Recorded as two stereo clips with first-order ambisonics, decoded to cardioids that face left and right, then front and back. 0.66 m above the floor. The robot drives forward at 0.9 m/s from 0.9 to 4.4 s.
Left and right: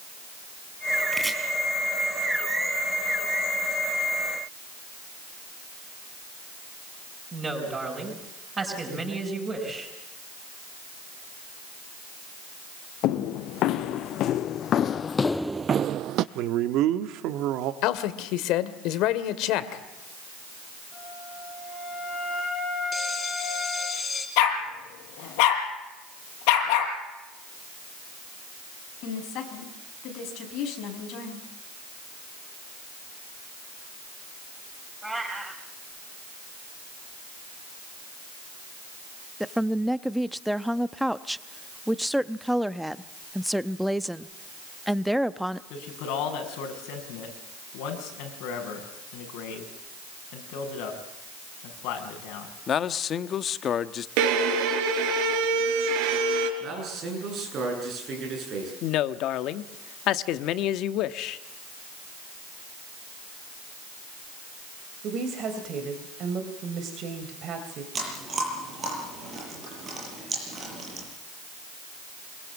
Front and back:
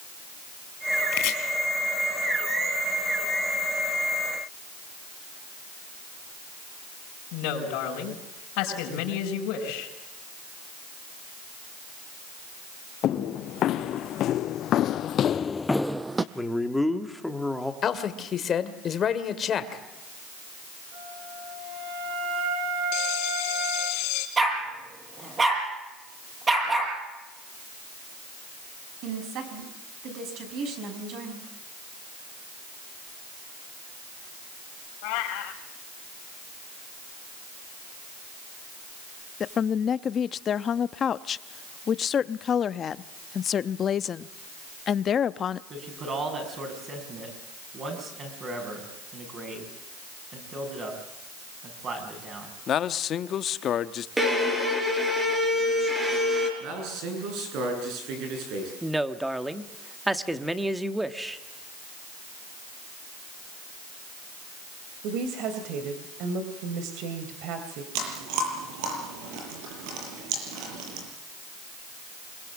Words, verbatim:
No, darling. Ask as many as you wish. When removed from her all... Elphick, he said, is writing a check. In the second, the distribution of enjoyment. That from the neck of each there hung a pouch, which certain color had, and certain blazon, and thereupon... So she put all that sort of sentiment, once and forever, in a grave, and filled it up, and flattened it down. Not a single scar just... Not a single scar disfigured his face. No, darling. Ask as many as you wish. Louise hesitated and looked from Miss Jane to Patsy.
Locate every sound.
1.1 s chopping: 10° right, 3 m
7.3 s a woman speaking: 20° right, 6.5 m
13.0 s footsteps: 50° left, 3 m; by 16.2 s 105° right, 1.0 m
16.4 s a man speaking: 85° right, 1.4 m
17.8 s a man speaking: 60° left, 2 m
20.9 s a flute: 170° left, 5 m
22.9 s a bell: 15° left, 3.5 m
24.4 s a dog barking: 105° left, 6 m
29.0 s a woman speaking: 135° left, 6 m
35.0 s a cat meowing: straight ahead, 5.5 m
39.4 s a woman speaking: straight ahead, 0.6 m
45.7 s a man speaking: 115° left, 7 m
52.7 s a man speaking: 40° left, 0.9 m
54.2 s a violin: 95° right, 4 m
56.6 s a man speaking: 145° right, 9.5 m
58.8 s a woman speaking: 95° left, 1.1 m
65.0 s a woman speaking: 145° right, 3 m
68.0 s chewing: 160° right, 8 m